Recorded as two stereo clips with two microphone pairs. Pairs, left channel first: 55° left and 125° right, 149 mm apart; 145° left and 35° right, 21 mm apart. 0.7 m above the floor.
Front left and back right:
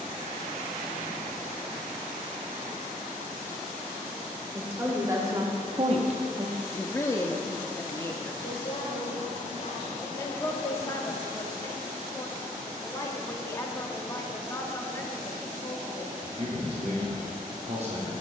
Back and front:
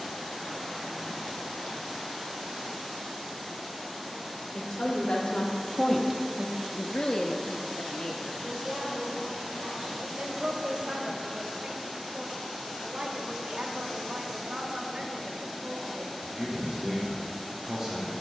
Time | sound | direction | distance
4.5 | a woman speaking | 160° left | 2.5 m
6.7 | a woman speaking | 115° left | 0.6 m
8.4 | a woman speaking | 10° left | 3.5 m
10.2 | a woman speaking | 15° right | 1.0 m
16.2 | a man speaking | 85° right | 1.4 m